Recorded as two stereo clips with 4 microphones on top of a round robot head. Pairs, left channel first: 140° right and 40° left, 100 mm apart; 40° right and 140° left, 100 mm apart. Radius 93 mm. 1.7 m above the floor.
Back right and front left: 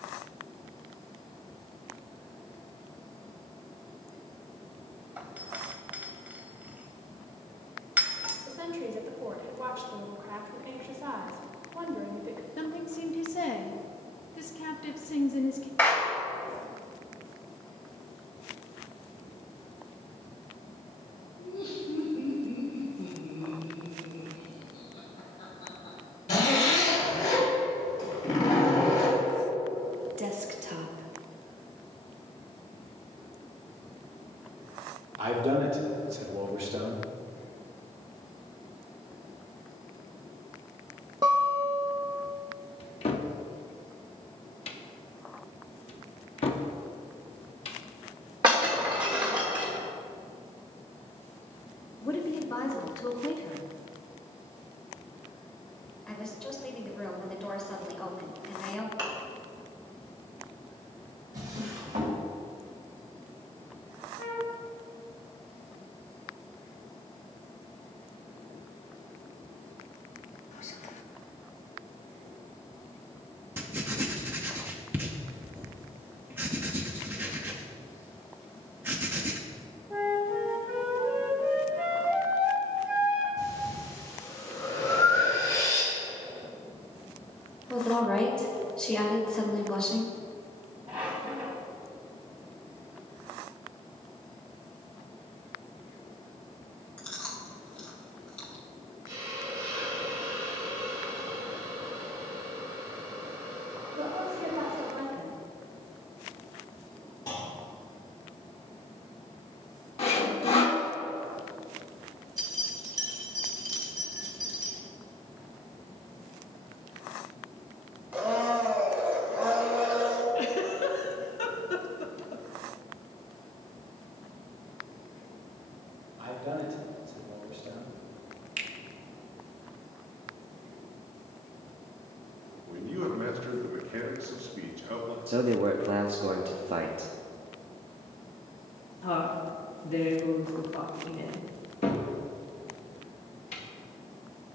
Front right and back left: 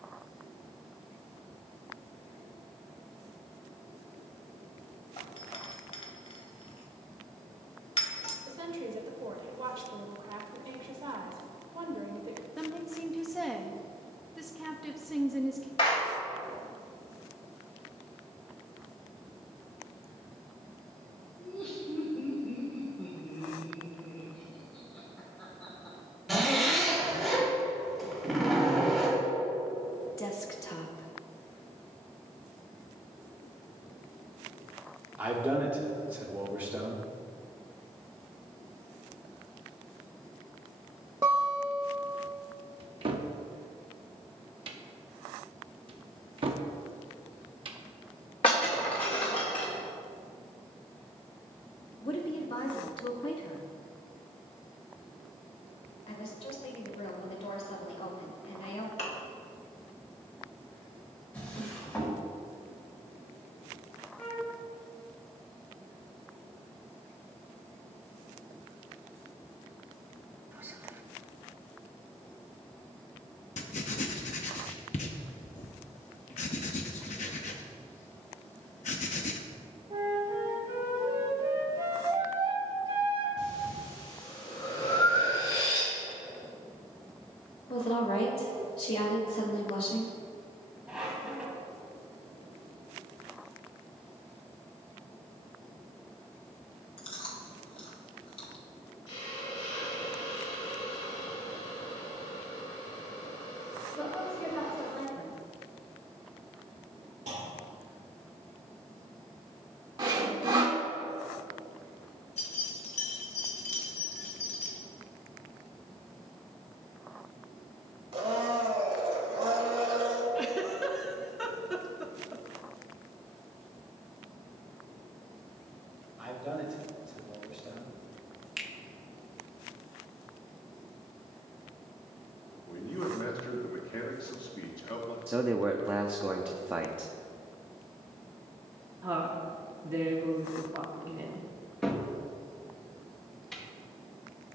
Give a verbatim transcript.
The sentries at the fort had watched the little craft with anxious eyes, wondering if it could... Something seemed to say, this captive sings in his... I've done it, said Wolverstone. Would it be advisable to acquaint her? I was just leaving the room when the door suddenly opened, and Naomi... Was it all right? She added, suddenly blushing. I've done it, said Wolverstone. When you have mastered the mechanics of speech, outlook... So they were at last going to fight. Ah, they're going to fight again.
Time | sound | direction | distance
5.2 | a doorbell | 35° right | 1.1 m
8.5 | a woman speaking | 100° left | 1.7 m
12.6 | a woman speaking | 125° right | 0.6 m
15.8 | a clap | 70° right | 3.5 m
21.4 | laughter | 115° right | 1.8 m
26.3 | a zipper | 125° right | 3 m
30.2 | a woman speaking | 25° left | 0.9 m
35.2 | a man speaking | 70° left | 1.8 m
41.2 | a guitar | 85° left | 0.6 m
42.8 | a cupboard door | 175° right | 0.8 m
48.4 | breaking glass | 5° right | 1.6 m
52.0 | a woman speaking | 85° right | 1.2 m
56.1 | a woman speaking | 60° right | 2 m
59.0 | dishes clattering | 15° right | 1.4 m
61.3 | a drawer | 35° left | 2.5 m
64.2 | a flute | 115° right | 2 m
70.5 | whispering | 145° right | 0.7 m
73.6 | writing | 35° right | 0.7 m
79.9 | a flute | 105° left | 3.5 m
83.4 | breathing | 85° right | 3 m
87.7 | a woman speaking | 60° right | 2.5 m
90.9 | a squeak | 70° left | 1.8 m
97.0 | chewing | 70° right | 0.9 m
99.1 | a hiss | 10° right | 2.5 m
103.9 | a woman speaking | 40° left | 3.5 m
107.3 | a clunk | 160° left | 2.0 m
110.0 | sawing | 165° right | 1.1 m
112.4 | keys jangling | 20° right | 1.0 m
118.1 | a blender | 110° left | 2 m
120.3 | a giggle | 130° right | 0.8 m
126.2 | a man speaking | 60° left | 2.5 m
128.6 | a finger snap | 55° left | 0.5 m
132.7 | a man speaking | 15° left | 1.3 m
135.3 | a man speaking | 70° left | 0.6 m
139.0 | a woman speaking | 155° right | 1.0 m
141.8 | a cupboard door | 120° right | 0.9 m